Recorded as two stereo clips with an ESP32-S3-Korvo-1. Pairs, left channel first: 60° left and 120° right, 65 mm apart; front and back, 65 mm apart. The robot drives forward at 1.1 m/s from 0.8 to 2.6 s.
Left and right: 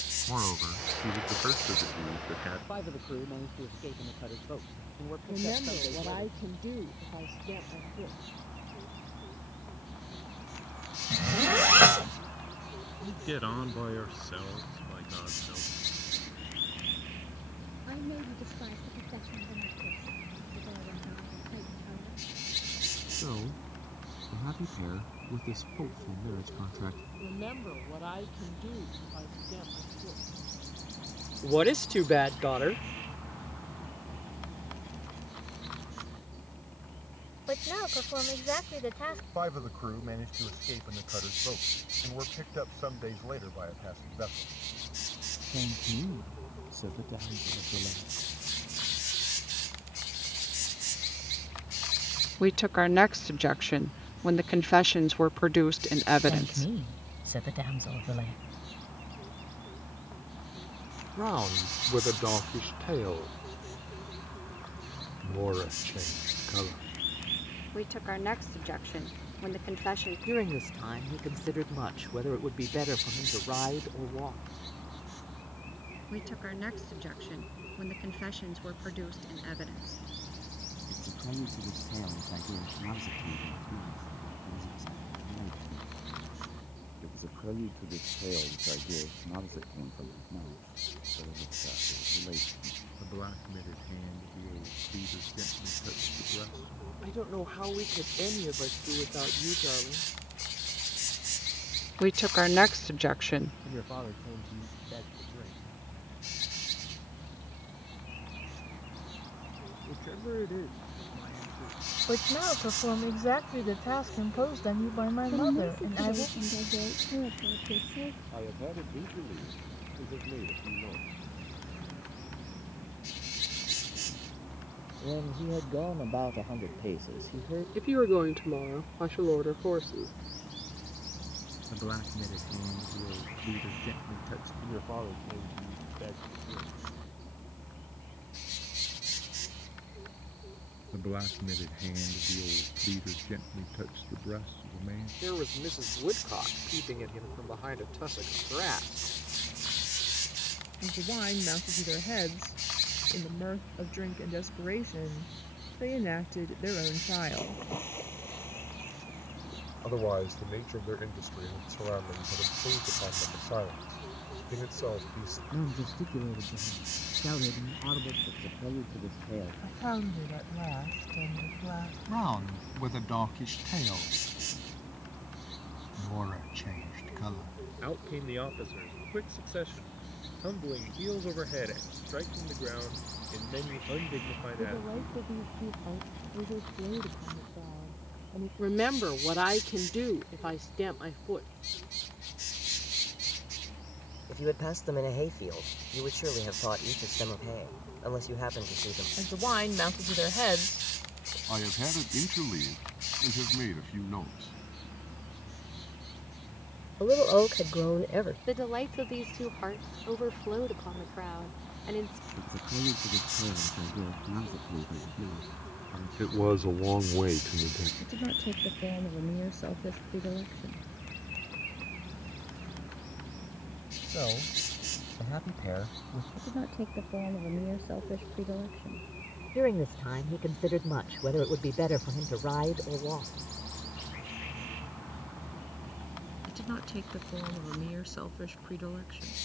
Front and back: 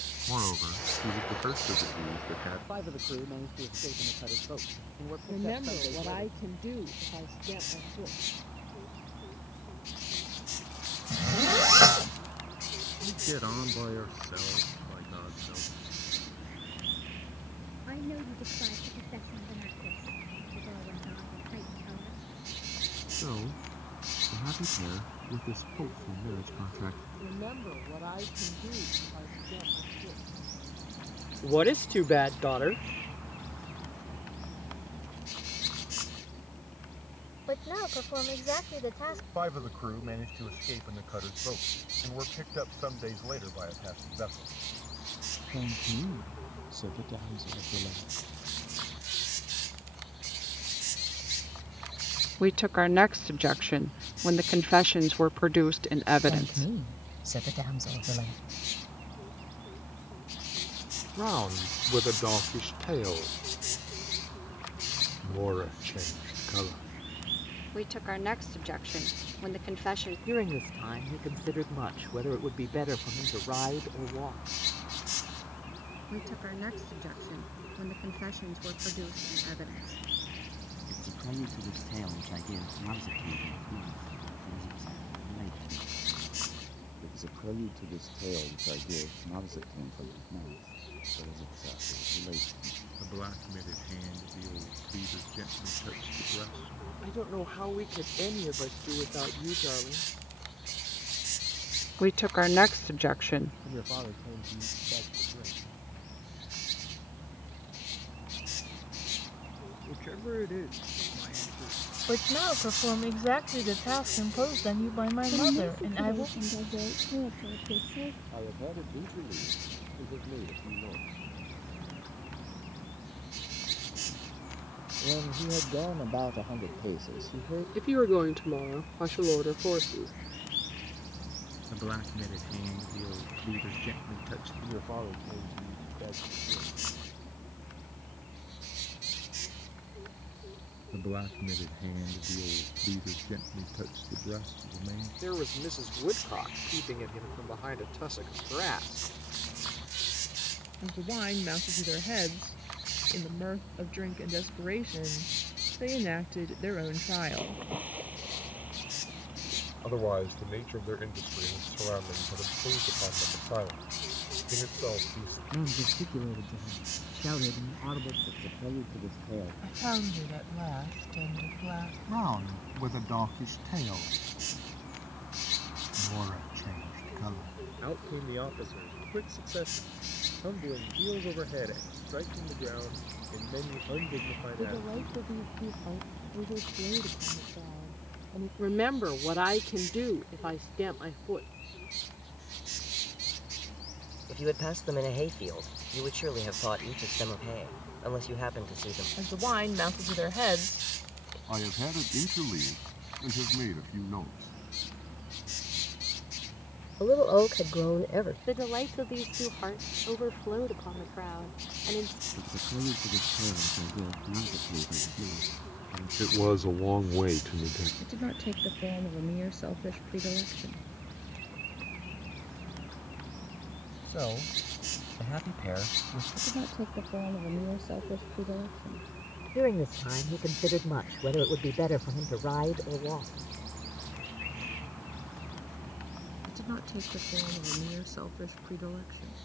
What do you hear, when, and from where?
0.3 s a man speaking: 170° left; by 2.6 s 175° left
2.7 s a man speaking: 125° left
5.3 s a woman speaking: 140° right
11.1 s a zipper: 170° right
13.0 s a man speaking: 150° left
17.9 s a woman speaking: 130° right
23.1 s a man speaking: 135° right
27.2 s a woman speaking: 155° left
31.4 s a woman speaking: 15° right
37.5 s a woman speaking: 5° right
39.4 s a man speaking: 140° right
45.5 s a woman speaking: 165° right
52.4 s a woman speaking: 150° left
56.3 s a woman speaking: straight behind
61.2 s a man speaking: 115° right
67.7 s a woman speaking: 75° left
70.3 s a woman speaking: 175° left
76.1 s a woman speaking: 150° left
80.9 s a man speaking: 75° left
87.0 s a man speaking: 175° right
93.0 s a man speaking: 75° left
97.0 s a woman speaking: 60° right
102.0 s a woman speaking: 20° right
103.7 s a man speaking: 155° left
109.9 s a man speaking: 80° left
112.1 s a woman speaking: 75° left
115.3 s a woman speaking: 120° left
118.3 s a man speaking: 175° left
125.0 s a man speaking: 170° right
127.8 s a woman speaking: 95° right
131.7 s a man speaking: 95° left
134.6 s a man speaking: 175° left
140.9 s a man speaking: 175° right
145.2 s a man speaking: 65° right
150.8 s a woman speaking: 110° left
157.3 s a splash: 115° left
159.8 s a man speaking: 50° left
165.5 s a man speaking: 95° left
168.3 s a man speaking: 140° left
169.6 s a woman speaking: 105° left
172.1 s a man speaking: 145° left
177.8 s a man speaking: 170° left
184.6 s a woman speaking: 160° right
188.6 s a woman speaking: 150° left
194.3 s a man speaking: 70° left
199.2 s a woman speaking: 130° left
201.5 s a man speaking: 150° left
207.0 s a woman speaking: 5° left
208.5 s a woman speaking: 10° right
212.4 s a man speaking: 175° right
216.2 s a man speaking: 100° right
218.0 s a woman speaking: 100° left
224.1 s a man speaking: 60° left
226.3 s a woman speaking: 175° left
229.6 s a woman speaking: 10° left
236.5 s a woman speaking: 155° left